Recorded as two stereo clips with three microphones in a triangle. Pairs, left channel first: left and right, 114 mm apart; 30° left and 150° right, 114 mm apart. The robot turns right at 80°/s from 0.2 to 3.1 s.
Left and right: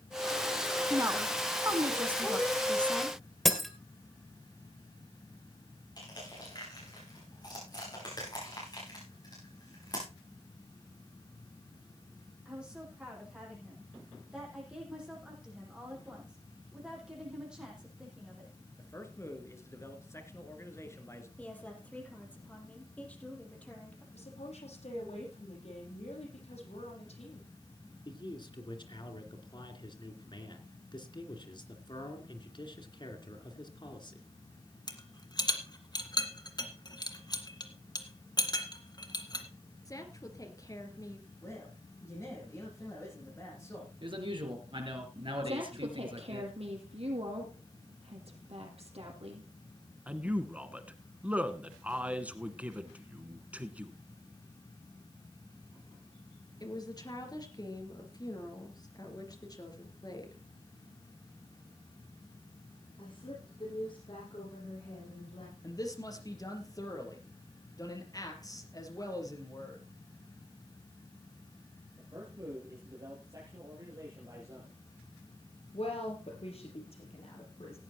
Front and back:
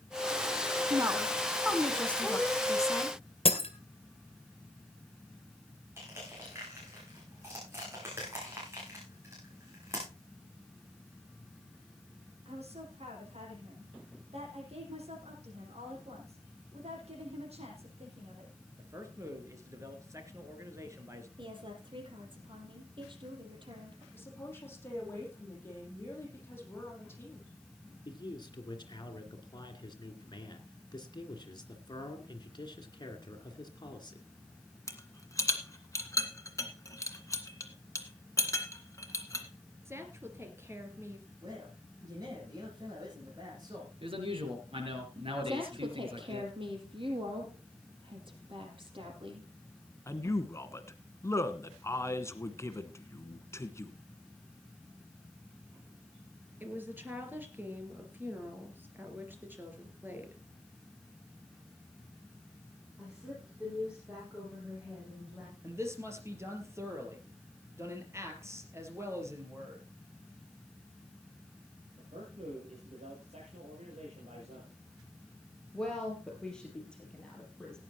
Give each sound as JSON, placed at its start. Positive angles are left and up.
{"t": 0.9, "sound": "a woman speaking", "azimuth_deg": -130, "distance_m": 1.3}
{"t": 3.5, "sound": "breaking glass", "azimuth_deg": 0, "distance_m": 1.6}
{"t": 6.0, "sound": "crushing", "azimuth_deg": 140, "distance_m": 8.5}
{"t": 12.4, "sound": "a woman speaking", "azimuth_deg": -170, "distance_m": 7.0}
{"t": 18.8, "sound": "a man speaking", "azimuth_deg": 150, "distance_m": 2.5}
{"t": 21.4, "sound": "a woman speaking", "azimuth_deg": 170, "distance_m": 4.5}
{"t": 24.1, "sound": "a woman speaking", "azimuth_deg": 95, "distance_m": 5.5}
{"t": 28.1, "sound": "a man speaking", "azimuth_deg": 65, "distance_m": 2.5}
{"t": 34.9, "sound": "a rattle", "azimuth_deg": 75, "distance_m": 1.9}
{"t": 39.9, "sound": "a woman speaking", "azimuth_deg": 145, "distance_m": 2.5}
{"t": 41.4, "sound": "a man speaking", "azimuth_deg": 150, "distance_m": 8.5}
{"t": 44.0, "sound": "a man speaking", "azimuth_deg": -125, "distance_m": 3.5}
{"t": 45.4, "sound": "a woman speaking", "azimuth_deg": -115, "distance_m": 5.0}
{"t": 50.1, "sound": "a man speaking", "azimuth_deg": -20, "distance_m": 1.3}
{"t": 56.6, "sound": "a woman speaking", "azimuth_deg": 140, "distance_m": 3.0}
{"t": 63.0, "sound": "a woman speaking", "azimuth_deg": 130, "distance_m": 7.5}
{"t": 65.6, "sound": "a man speaking", "azimuth_deg": 145, "distance_m": 3.0}
{"t": 72.0, "sound": "a man speaking", "azimuth_deg": -145, "distance_m": 5.0}
{"t": 75.7, "sound": "a woman speaking", "azimuth_deg": 110, "distance_m": 3.0}